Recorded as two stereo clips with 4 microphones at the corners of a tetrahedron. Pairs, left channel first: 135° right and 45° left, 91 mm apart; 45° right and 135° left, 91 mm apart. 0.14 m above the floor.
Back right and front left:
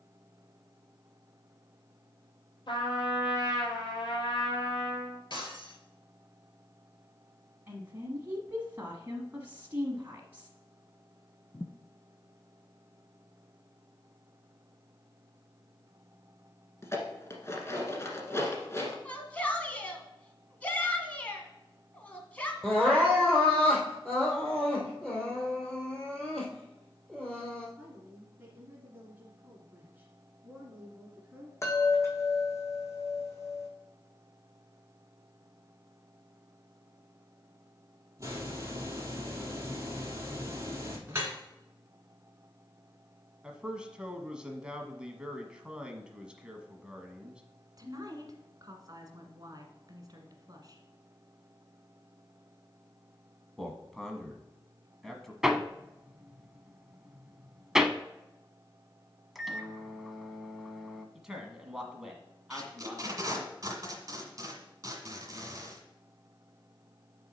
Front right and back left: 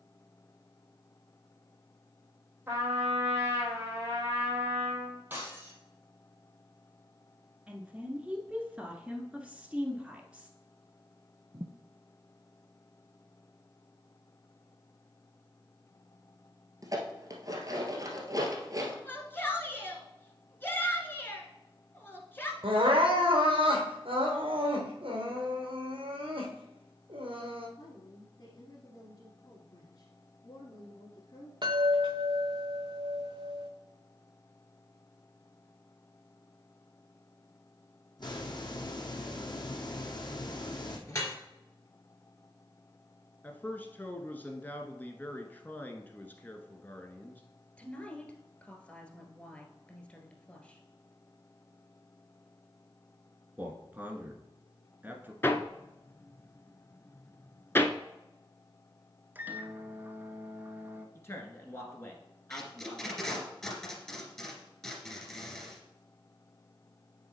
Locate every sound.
2.7 s a trumpet: 160° right, 3 m
5.3 s breaking glass: 160° right, 2.5 m
7.7 s a woman speaking: 65° left, 1.1 m
11.5 s a thud: 175° left, 0.7 m
16.8 s dishes clattering: 170° left, 1.4 m
19.1 s a shout: 80° right, 1.3 m
22.6 s crying: 140° left, 2 m
27.8 s a woman speaking: 20° right, 2 m
31.6 s a chime: 170° left, 1.7 m
38.2 s a hiss: 10° right, 1.5 m
41.1 s dripping: 10° right, 1.9 m
43.4 s a man speaking: 15° right, 1.1 m
47.8 s a woman speaking: 25° left, 1.5 m
53.6 s a man speaking: 140° left, 1.3 m
55.4 s hammering: 30° right, 0.6 m
59.4 s a microwave: 130° left, 0.8 m
61.1 s a man speaking: 30° right, 1.5 m
62.5 s tape being pulled: 35° left, 1.8 m